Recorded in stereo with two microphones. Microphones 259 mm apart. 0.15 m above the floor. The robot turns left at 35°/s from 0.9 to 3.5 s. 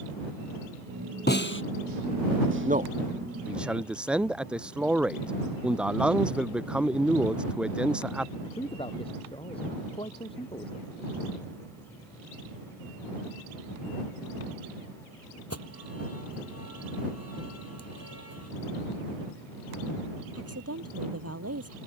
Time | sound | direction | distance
1.3 | a snare drum | 40° left (ahead or behind) | ?
2.6 | a man speaking | 35° right (ahead or behind) | ?
8.4 | a man speaking | 20° left (ahead or behind) | ?
15.5 | an alarm | 70° left (ahead or behind) | ?
20.4 | a woman speaking | 70° right (ahead or behind) | ?